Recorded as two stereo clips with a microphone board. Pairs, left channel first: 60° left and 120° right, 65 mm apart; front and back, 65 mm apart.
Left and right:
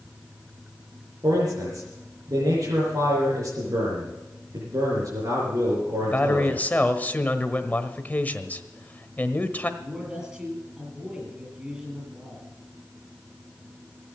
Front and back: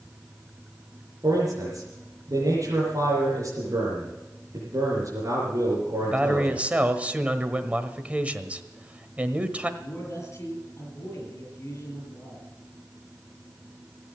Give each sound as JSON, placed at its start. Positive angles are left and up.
{"t": 1.2, "sound": "a man speaking", "azimuth_deg": -150, "distance_m": 4.5}
{"t": 6.0, "sound": "a man speaking", "azimuth_deg": 115, "distance_m": 1.3}
{"t": 9.8, "sound": "a man speaking", "azimuth_deg": -45, "distance_m": 7.5}